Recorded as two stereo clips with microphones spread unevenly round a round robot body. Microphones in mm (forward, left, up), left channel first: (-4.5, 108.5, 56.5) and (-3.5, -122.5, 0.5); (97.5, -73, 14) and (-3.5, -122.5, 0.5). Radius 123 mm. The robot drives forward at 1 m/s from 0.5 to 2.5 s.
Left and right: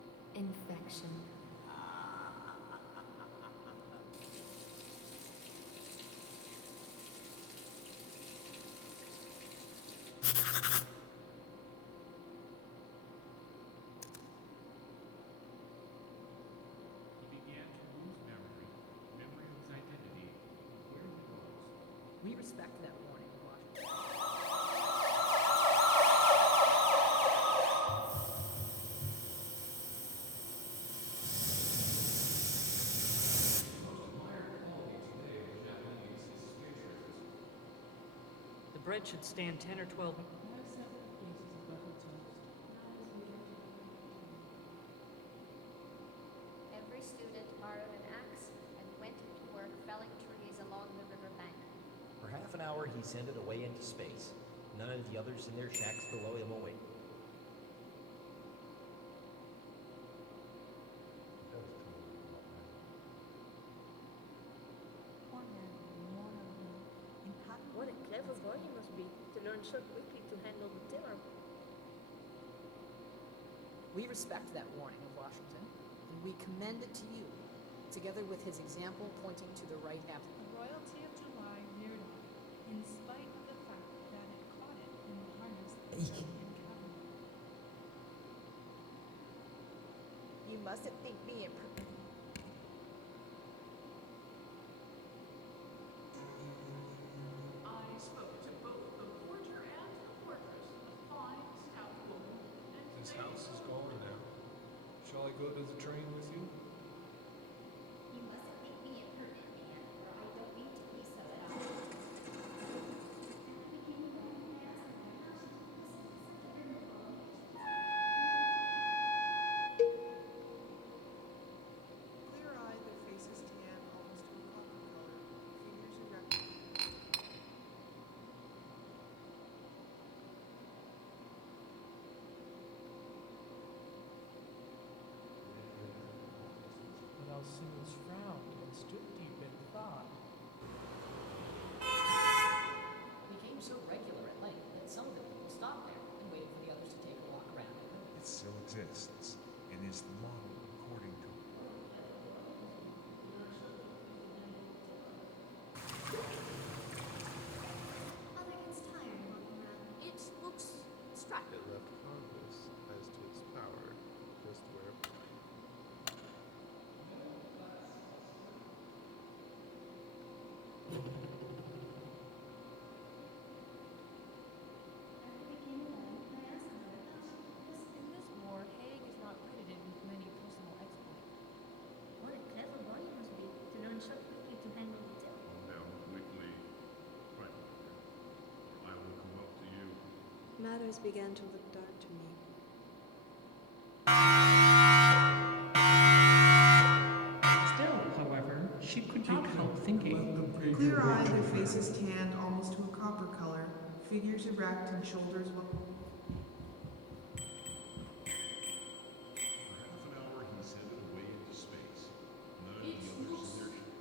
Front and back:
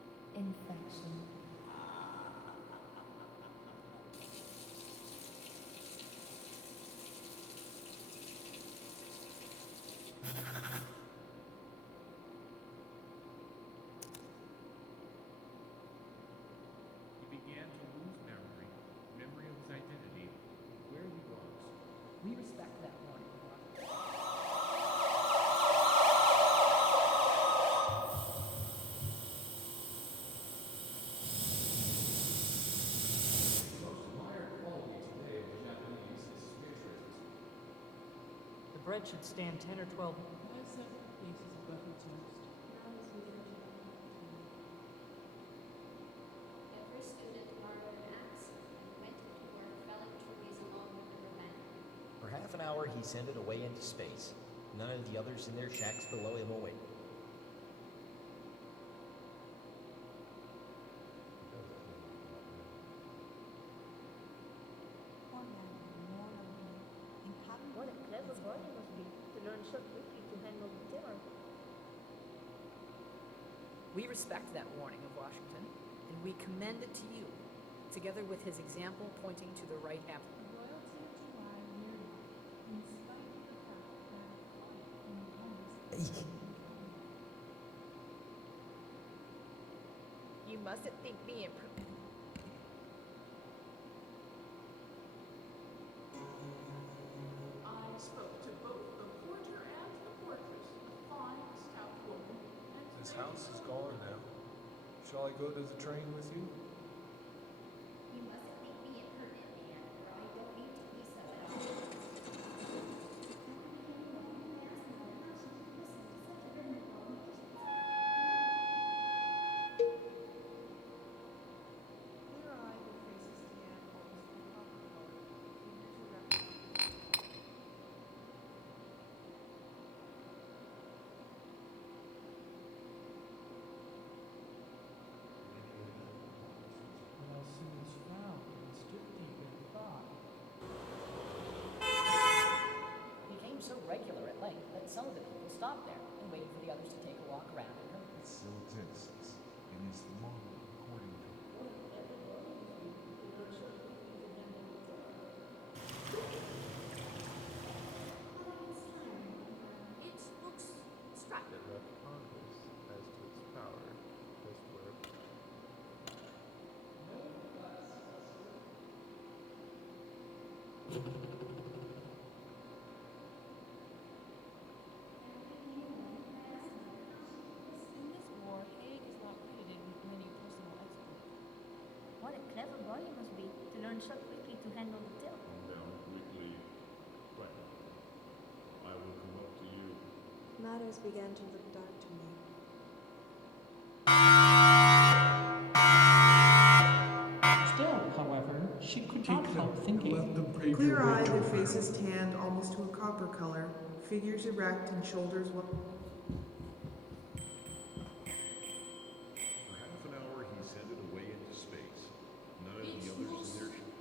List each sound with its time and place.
0.3 s a woman speaking: 75° left, 1.5 m; by 1.4 s 115° left, 1.5 m
1.6 s laughter: 35° left, 2.5 m; by 4.0 s 50° left, 1.7 m
4.1 s a running tap: 5° right, 4.5 m
10.2 s writing: 125° left, 0.7 m
14.0 s a finger snap: 5° left, 2.5 m
17.2 s a man speaking: 80° right, 4.5 m
22.2 s a man speaking: 125° left, 1.5 m
23.8 s a siren: 155° left, 4.5 m; by 27.8 s straight behind, 8 m
27.9 s a hiss: 155° right, 2 m
33.7 s a man speaking: 105° right, 8.5 m
38.7 s a man speaking: 65° left, 1.1 m
40.3 s a woman speaking: 20° right, 4.5 m
42.7 s a woman speaking: 90° right, 4.5 m
46.7 s a woman speaking: 175° right, 3 m
52.2 s a man speaking: 30° right, 1.8 m
55.7 s a bicycle bell: straight behind, 5 m
61.4 s a man speaking: 125° left, 2.5 m
65.3 s a woman speaking: 15° right, 3 m
67.7 s a woman speaking: 135° left, 1.2 m
73.9 s a man speaking: 110° right, 1.0 m
80.4 s a woman speaking: 155° left, 1.8 m
85.9 s breathing: 40° right, 1.6 m
90.5 s a woman speaking: 110° right, 1.0 m
91.8 s dripping: 135° left, 2 m
96.1 s a guitar: 80° right, 9 m
97.6 s a woman speaking: 100° right, 5 m
103.0 s a man speaking: 105° right, 2 m
108.1 s a woman speaking: 155° right, 5.5 m
111.2 s crushing: 10° right, 5 m
113.5 s a woman speaking: 100° right, 8 m
117.5 s a trumpet: straight behind, 1.3 m
119.8 s a cowbell: 25° left, 1.1 m
122.3 s a woman speaking: 130° left, 2 m
126.3 s breaking glass: 80° right, 1.4 m
135.4 s a man speaking: 165° right, 7 m
137.2 s a woman speaking: 170° left, 2 m
140.6 s a car horn: 70° right, 5.5 m
143.2 s a man speaking: 85° right, 2.5 m
148.1 s a man speaking: 145° left, 1.4 m
151.5 s a woman speaking: 115° right, 10 m
155.8 s a bird: 165° right, 4 m
158.2 s a woman speaking: 160° left, 5 m
160.0 s a woman speaking: 175° left, 1.4 m
161.5 s a man speaking: 105° left, 1.1 m
165.0 s a clunk: 85° left, 1.5 m
167.0 s a woman speaking: 100° right, 8.5 m
170.9 s cutlery clinking: 20° right, 2.5 m
175.2 s a woman speaking: 165° left, 9.5 m
177.9 s a woman speaking: 5° right, 2 m
182.2 s a woman speaking: 50° right, 3 m
185.5 s a man speaking: 120° right, 4 m
190.6 s a woman speaking: 75° left, 0.9 m
194.1 s a siren: 20° right, 5.5 m; by 197.6 s 55° right, 5 m
197.7 s a woman speaking: 130° right, 2.5 m
199.2 s a man speaking: 65° right, 5 m
200.7 s a woman speaking: 85° right, 4 m
205.7 s running footsteps: 130° right, 0.7 m; by 208.4 s 45° right, 1.6 m
207.4 s a bicycle bell: 175° right, 5 m
209.7 s a man speaking: 80° right, 4.5 m
212.8 s a woman speaking: 30° right, 4 m